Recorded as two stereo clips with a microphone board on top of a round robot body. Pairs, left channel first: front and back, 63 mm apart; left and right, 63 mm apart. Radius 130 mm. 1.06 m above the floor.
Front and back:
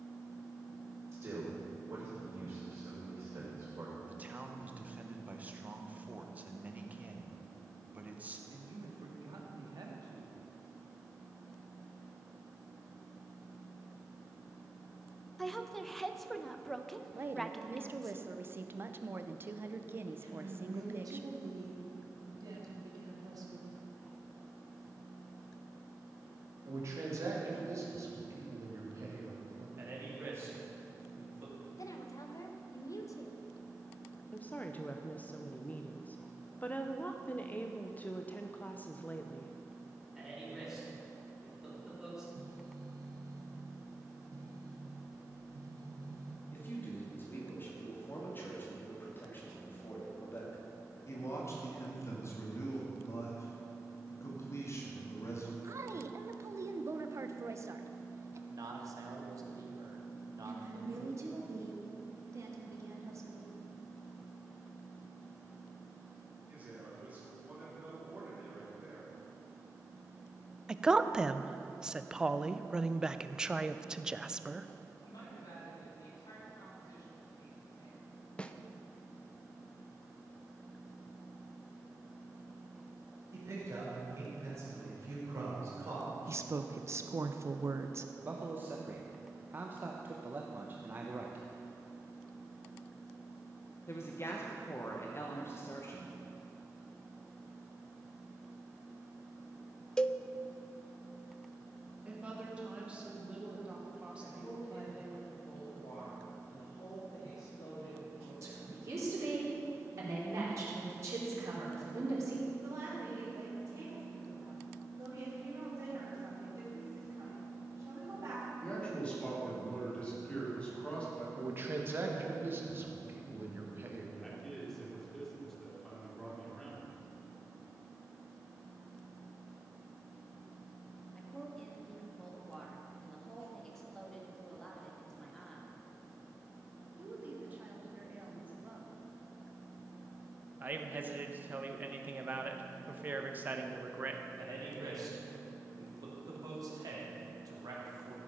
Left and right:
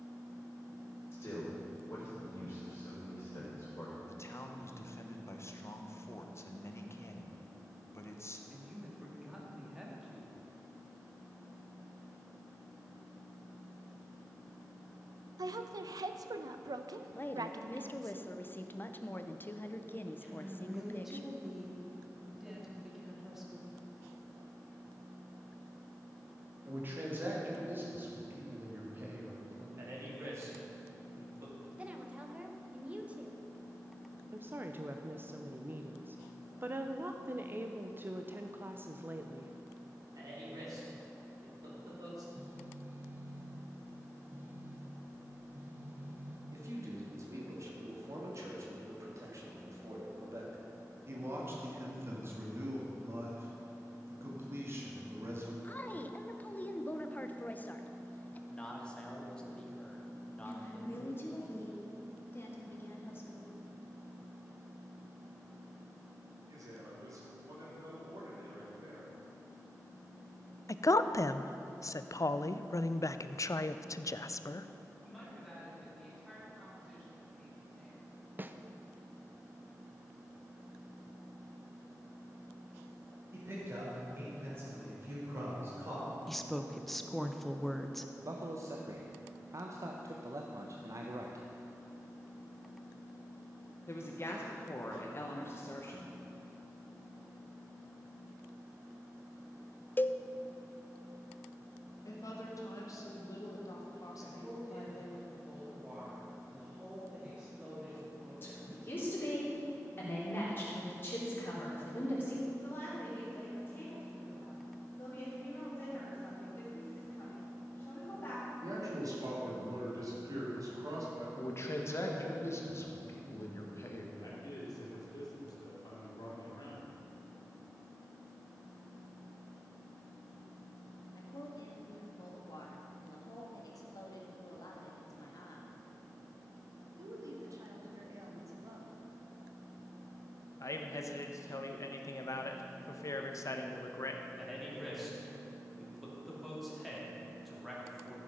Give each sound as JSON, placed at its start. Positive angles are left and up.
{"t": 1.1, "sound": "a man speaking", "azimuth_deg": 135, "distance_m": 4.0}
{"t": 4.1, "sound": "a man speaking", "azimuth_deg": 120, "distance_m": 1.3}
{"t": 8.5, "sound": "a man speaking", "azimuth_deg": -170, "distance_m": 1.8}
{"t": 15.4, "sound": "a woman speaking", "azimuth_deg": -85, "distance_m": 0.7}
{"t": 17.1, "sound": "a woman speaking", "azimuth_deg": 135, "distance_m": 0.8}
{"t": 20.2, "sound": "a woman speaking", "azimuth_deg": -175, "distance_m": 2.5}
{"t": 26.6, "sound": "a man speaking", "azimuth_deg": -145, "distance_m": 2.5}
{"t": 29.8, "sound": "a man speaking", "azimuth_deg": -135, "distance_m": 3.0}
{"t": 31.8, "sound": "a woman speaking", "azimuth_deg": -20, "distance_m": 1.2}
{"t": 34.3, "sound": "a woman speaking", "azimuth_deg": -55, "distance_m": 0.8}
{"t": 40.1, "sound": "a man speaking", "azimuth_deg": -100, "distance_m": 4.5}
{"t": 42.4, "sound": "a phone buzzing", "azimuth_deg": -145, "distance_m": 1.0}
{"t": 46.5, "sound": "a man speaking", "azimuth_deg": -55, "distance_m": 2.5}
{"t": 51.1, "sound": "a man speaking", "azimuth_deg": -40, "distance_m": 1.9}
{"t": 55.6, "sound": "a woman speaking", "azimuth_deg": 150, "distance_m": 1.0}
{"t": 58.5, "sound": "a man speaking", "azimuth_deg": 165, "distance_m": 1.8}
{"t": 60.5, "sound": "a woman speaking", "azimuth_deg": 140, "distance_m": 1.6}
{"t": 66.5, "sound": "a man speaking", "azimuth_deg": -115, "distance_m": 3.5}
{"t": 70.7, "sound": "a woman speaking", "azimuth_deg": 105, "distance_m": 0.6}
{"t": 75.0, "sound": "a woman speaking", "azimuth_deg": -5, "distance_m": 3.5}
{"t": 78.4, "sound": "a snare drum", "azimuth_deg": -60, "distance_m": 0.8}
{"t": 83.3, "sound": "a man speaking", "azimuth_deg": -140, "distance_m": 4.0}
{"t": 86.3, "sound": "a woman speaking", "azimuth_deg": 175, "distance_m": 0.7}
{"t": 88.2, "sound": "a man speaking", "azimuth_deg": -125, "distance_m": 0.9}
{"t": 93.9, "sound": "a woman speaking", "azimuth_deg": 45, "distance_m": 1.0}
{"t": 100.0, "sound": "a cowbell", "azimuth_deg": 65, "distance_m": 0.6}
{"t": 102.0, "sound": "a woman speaking", "azimuth_deg": 110, "distance_m": 2.5}
{"t": 104.2, "sound": "a woman speaking", "azimuth_deg": -15, "distance_m": 3.0}
{"t": 108.4, "sound": "a woman speaking", "azimuth_deg": 145, "distance_m": 3.5}
{"t": 112.6, "sound": "a woman speaking", "azimuth_deg": 145, "distance_m": 4.0}
{"t": 118.6, "sound": "a man speaking", "azimuth_deg": -70, "distance_m": 3.0}
{"t": 121.4, "sound": "a man speaking", "azimuth_deg": 130, "distance_m": 1.7}
{"t": 124.2, "sound": "a man speaking", "azimuth_deg": 85, "distance_m": 2.5}
{"t": 131.2, "sound": "a woman speaking", "azimuth_deg": 80, "distance_m": 2.0}
{"t": 137.0, "sound": "a woman speaking", "azimuth_deg": -120, "distance_m": 1.9}
{"t": 140.6, "sound": "a man speaking", "azimuth_deg": 120, "distance_m": 1.0}
{"t": 144.4, "sound": "a man speaking", "azimuth_deg": 180, "distance_m": 3.0}